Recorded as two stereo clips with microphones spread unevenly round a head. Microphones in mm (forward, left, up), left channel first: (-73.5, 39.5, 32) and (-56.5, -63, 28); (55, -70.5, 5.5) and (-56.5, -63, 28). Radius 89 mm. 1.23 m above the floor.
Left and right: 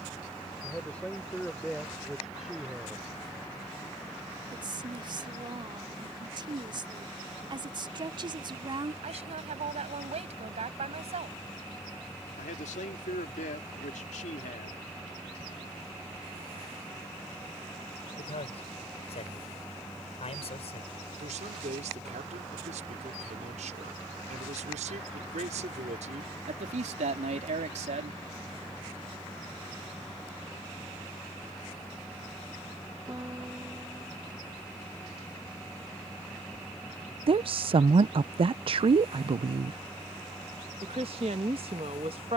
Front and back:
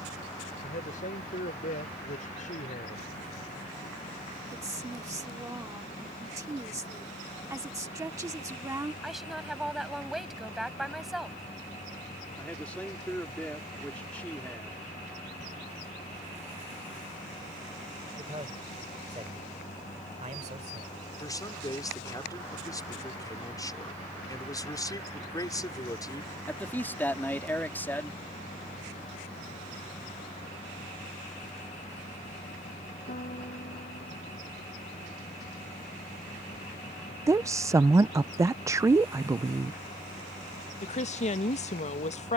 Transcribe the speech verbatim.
I had the same fear of death that she had. It sniffs long and continuously as it stretches its round... I should not have all that long way to go back by myself. I had the same fear of death which she had. Okay, said he. I am so sorry. For some days the captain of the Spiegel came on shore, and was received with great civility. At the feast that night, Eric said, "There's someone up that tree, I believe." The Cristianissimo was frightened.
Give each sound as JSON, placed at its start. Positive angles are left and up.
{"t": 0.6, "sound": "a man speaking", "azimuth_deg": 20}
{"t": 4.5, "sound": "a woman speaking", "azimuth_deg": -120}
{"t": 9.0, "sound": "a woman speaking", "azimuth_deg": -100}
{"t": 12.3, "sound": "a man speaking", "azimuth_deg": 80}
{"t": 18.2, "sound": "a man speaking", "azimuth_deg": 120}
{"t": 21.2, "sound": "a man speaking", "azimuth_deg": -60}
{"t": 26.5, "sound": "a man speaking", "azimuth_deg": -80}
{"t": 33.1, "sound": "a piano", "azimuth_deg": -10}
{"t": 37.3, "sound": "a woman speaking", "azimuth_deg": -115}
{"t": 40.8, "sound": "a woman speaking", "azimuth_deg": -25}